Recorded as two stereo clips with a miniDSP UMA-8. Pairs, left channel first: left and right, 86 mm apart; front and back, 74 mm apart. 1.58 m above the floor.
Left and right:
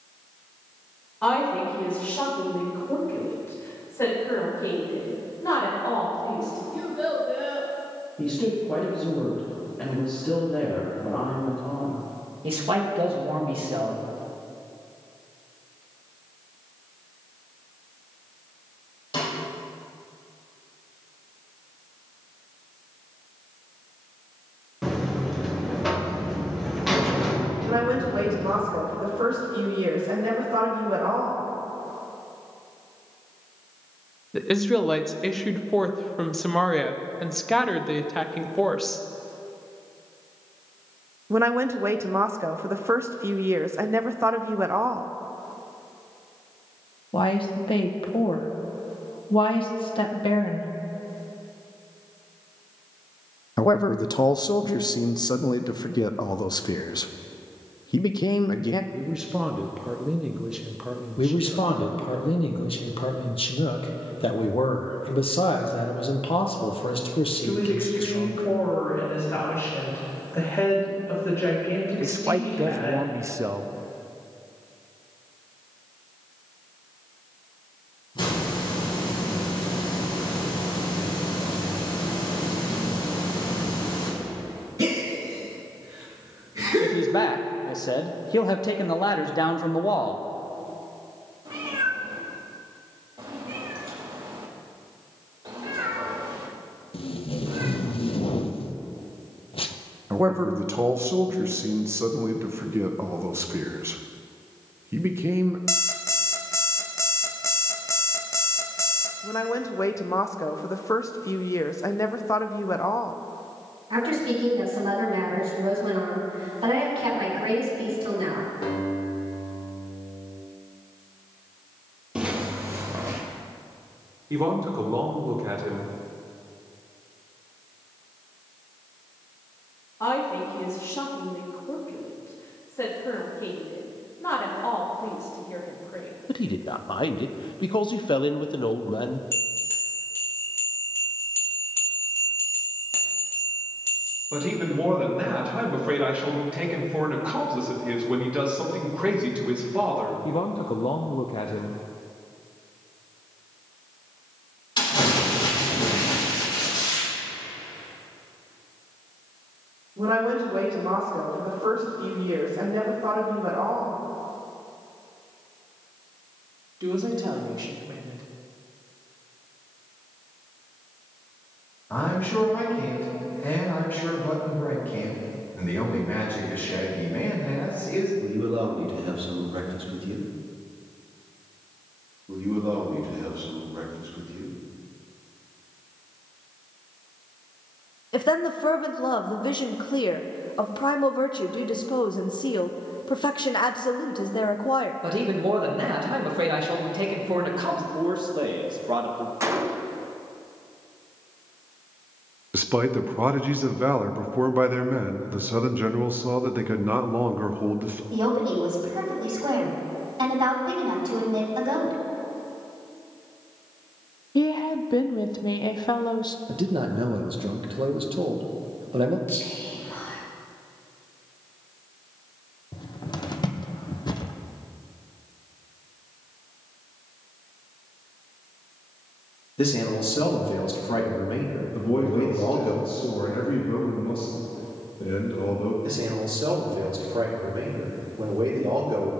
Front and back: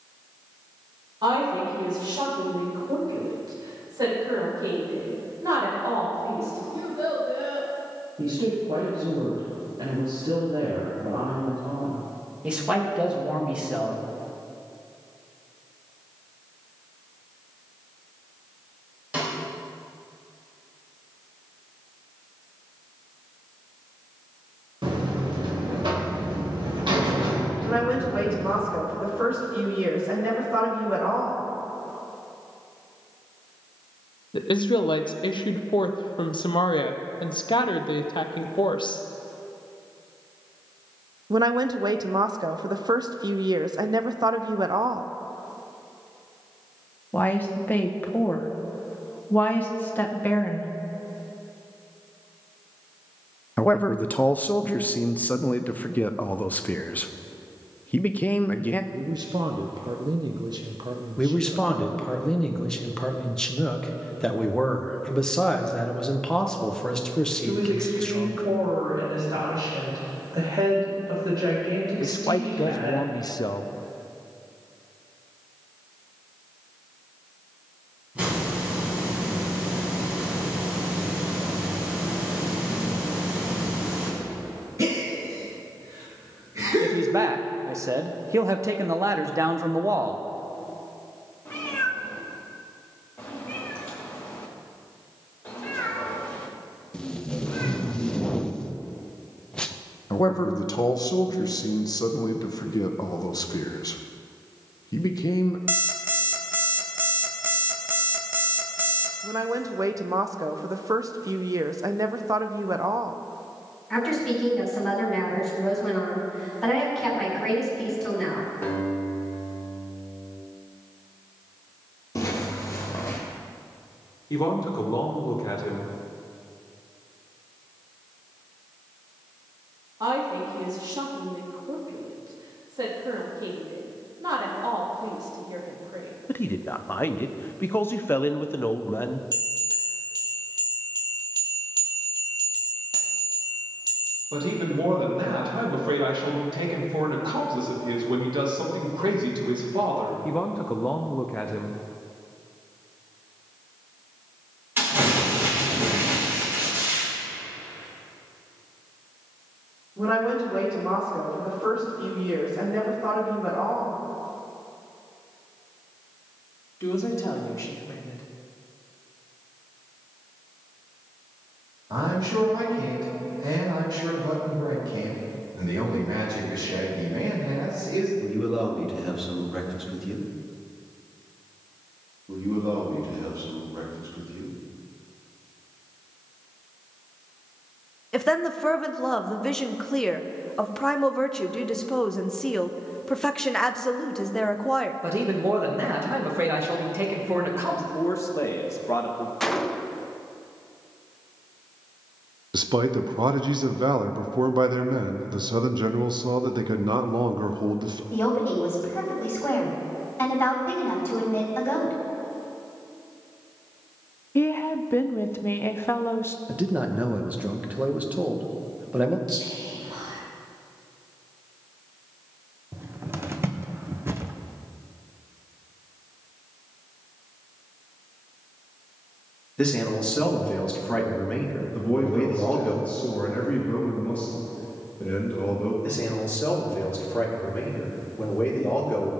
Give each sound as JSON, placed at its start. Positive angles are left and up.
{"t": 1.2, "sound": "a woman speaking", "azimuth_deg": 170, "distance_m": 5.0}
{"t": 6.7, "sound": "a child speaking", "azimuth_deg": -165, "distance_m": 3.5}
{"t": 8.2, "sound": "a woman speaking", "azimuth_deg": 165, "distance_m": 3.5}
{"t": 12.4, "sound": "a man speaking", "azimuth_deg": -105, "distance_m": 2.5}
{"t": 19.1, "sound": "a snare drum", "azimuth_deg": 110, "distance_m": 4.0}
{"t": 24.8, "sound": "a buzzer", "azimuth_deg": 180, "distance_m": 2.0}
{"t": 27.6, "sound": "a woman speaking", "azimuth_deg": -115, "distance_m": 3.5}
{"t": 34.3, "sound": "a woman speaking", "azimuth_deg": 5, "distance_m": 0.8}
{"t": 41.3, "sound": "a woman speaking", "azimuth_deg": -150, "distance_m": 0.6}
{"t": 47.1, "sound": "a woman speaking", "azimuth_deg": 65, "distance_m": 1.2}
{"t": 53.6, "sound": "a man speaking", "azimuth_deg": 65, "distance_m": 0.5}
{"t": 58.9, "sound": "a man speaking", "azimuth_deg": -175, "distance_m": 0.8}
{"t": 61.2, "sound": "a man speaking", "azimuth_deg": 80, "distance_m": 1.2}
{"t": 67.4, "sound": "a woman speaking", "azimuth_deg": 150, "distance_m": 5.0}
{"t": 72.0, "sound": "a man speaking", "azimuth_deg": -30, "distance_m": 0.6}
{"t": 78.2, "sound": "a hiss", "azimuth_deg": 110, "distance_m": 3.5}
{"t": 84.8, "sound": "a gasp", "azimuth_deg": -135, "distance_m": 4.0}
{"t": 86.8, "sound": "a man speaking", "azimuth_deg": 135, "distance_m": 0.8}
{"t": 91.5, "sound": "a cat meowing", "azimuth_deg": -65, "distance_m": 3.0}
{"t": 96.9, "sound": "tape being pulled", "azimuth_deg": 80, "distance_m": 0.6}
{"t": 100.1, "sound": "a man speaking", "azimuth_deg": -30, "distance_m": 1.0}
{"t": 105.7, "sound": "an alarm clock", "azimuth_deg": 130, "distance_m": 0.9}
{"t": 109.2, "sound": "a woman speaking", "azimuth_deg": 140, "distance_m": 0.6}
{"t": 113.9, "sound": "a woman speaking", "azimuth_deg": -85, "distance_m": 4.5}
{"t": 118.6, "sound": "a guitar", "azimuth_deg": 70, "distance_m": 2.5}
{"t": 122.2, "sound": "footsteps", "azimuth_deg": -15, "distance_m": 2.0}
{"t": 124.3, "sound": "a man speaking", "azimuth_deg": -40, "distance_m": 1.9}
{"t": 130.0, "sound": "a woman speaking", "azimuth_deg": 145, "distance_m": 2.5}
{"t": 136.3, "sound": "a man speaking", "azimuth_deg": 60, "distance_m": 0.7}
{"t": 139.3, "sound": "a bell", "azimuth_deg": 150, "distance_m": 2.0}
{"t": 144.3, "sound": "a man speaking", "azimuth_deg": -165, "distance_m": 2.0}
{"t": 150.2, "sound": "a man speaking", "azimuth_deg": 75, "distance_m": 0.6}
{"t": 154.8, "sound": "crumpling", "azimuth_deg": 120, "distance_m": 3.0}
{"t": 160.0, "sound": "a woman speaking", "azimuth_deg": -115, "distance_m": 3.5}
{"t": 166.8, "sound": "a woman speaking", "azimuth_deg": -50, "distance_m": 2.0}
{"t": 171.9, "sound": "a man speaking", "azimuth_deg": 160, "distance_m": 4.5}
{"t": 178.2, "sound": "a man speaking", "azimuth_deg": -95, "distance_m": 2.5}
{"t": 182.3, "sound": "a man speaking", "azimuth_deg": -135, "distance_m": 3.0}
{"t": 188.1, "sound": "a woman speaking", "azimuth_deg": 85, "distance_m": 0.8}
{"t": 195.0, "sound": "a man speaking", "azimuth_deg": -120, "distance_m": 2.0}
{"t": 197.9, "sound": "a man speaking", "azimuth_deg": -50, "distance_m": 1.6}
{"t": 199.4, "sound": "a gunshot", "azimuth_deg": -80, "distance_m": 0.8}
{"t": 202.5, "sound": "a man speaking", "azimuth_deg": -160, "distance_m": 0.7}
{"t": 208.1, "sound": "a woman speaking", "azimuth_deg": -65, "distance_m": 4.5}
{"t": 214.3, "sound": "a woman speaking", "azimuth_deg": 55, "distance_m": 0.7}
{"t": 216.5, "sound": "a man speaking", "azimuth_deg": -110, "distance_m": 1.3}
{"t": 219.3, "sound": "whispering", "azimuth_deg": 155, "distance_m": 2.5}
{"t": 222.7, "sound": "a cupboard door", "azimuth_deg": 125, "distance_m": 0.7}
{"t": 229.6, "sound": "a man speaking", "azimuth_deg": 80, "distance_m": 2.0}
{"t": 231.7, "sound": "a man speaking", "azimuth_deg": 70, "distance_m": 1.9}
{"t": 235.8, "sound": "a man speaking", "azimuth_deg": -70, "distance_m": 4.0}